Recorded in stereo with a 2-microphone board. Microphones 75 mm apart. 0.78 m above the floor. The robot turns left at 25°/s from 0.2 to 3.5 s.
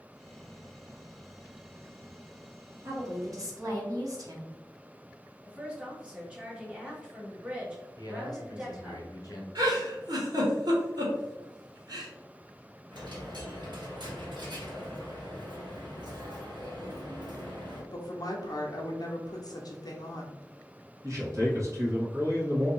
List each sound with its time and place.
2.9 s a woman speaking: 40° right (ahead or behind), 1.2 m; by 4.5 s 50° right (ahead or behind), 1.2 m
5.4 s a woman speaking: 15° right (ahead or behind), 1.1 m
8.0 s a man speaking: 55° left (ahead or behind), 1.1 m
9.6 s a giggle: 60° right (ahead or behind), 1.1 m
12.9 s a dropped coin: 80° right, 1.7 m
17.9 s a woman speaking: 60° left (ahead or behind), 0.8 m
21.0 s a man speaking: 45° right (ahead or behind), 1.3 m